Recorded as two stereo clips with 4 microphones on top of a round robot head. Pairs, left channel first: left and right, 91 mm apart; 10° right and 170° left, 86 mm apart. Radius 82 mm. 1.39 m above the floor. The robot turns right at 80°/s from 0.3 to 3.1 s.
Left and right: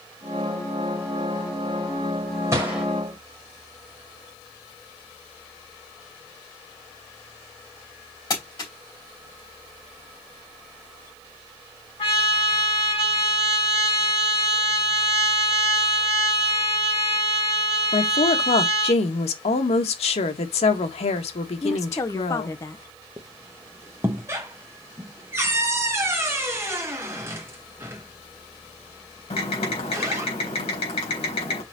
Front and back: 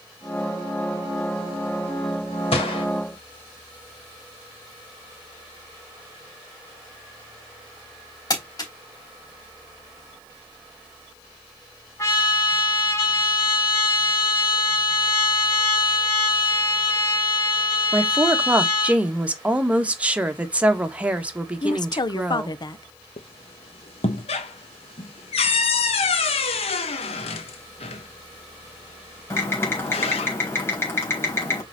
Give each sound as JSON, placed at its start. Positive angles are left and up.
{"t": 2.5, "sound": "a gunshot", "azimuth_deg": -25, "distance_m": 3.5}
{"t": 8.3, "sound": "crumpling", "azimuth_deg": 35, "distance_m": 4.0}
{"t": 12.0, "sound": "a trumpet", "azimuth_deg": 45, "distance_m": 3.5}
{"t": 17.9, "sound": "a woman speaking", "azimuth_deg": 95, "distance_m": 1.4}
{"t": 21.6, "sound": "a woman speaking", "azimuth_deg": 30, "distance_m": 0.7}
{"t": 23.2, "sound": "a squeak", "azimuth_deg": -20, "distance_m": 1.0}
{"t": 29.3, "sound": "typing on a keyboard", "azimuth_deg": 50, "distance_m": 4.0}